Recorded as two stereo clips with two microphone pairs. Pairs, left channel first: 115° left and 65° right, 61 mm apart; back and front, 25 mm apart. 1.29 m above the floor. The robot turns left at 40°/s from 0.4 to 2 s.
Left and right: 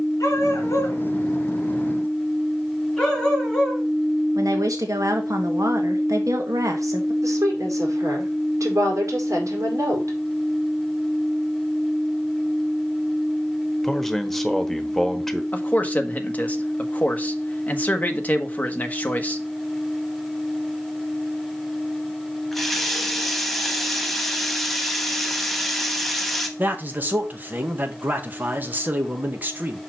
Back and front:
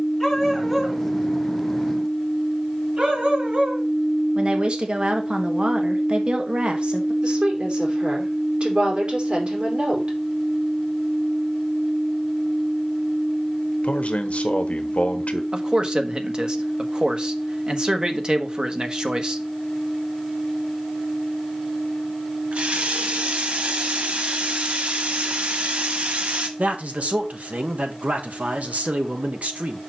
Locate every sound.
0.2 s a dog barking: 95° left, 3.5 m; by 3.9 s 35° left, 3.5 m
4.3 s a woman speaking: 45° right, 1.5 m
7.2 s a woman speaking: 40° right, 4.5 m
13.8 s a man speaking: 160° right, 1.1 m
15.5 s a man speaking: 50° left, 1.2 m
22.5 s a running tap: 25° left, 1.2 m
26.6 s a man speaking: 10° right, 1.4 m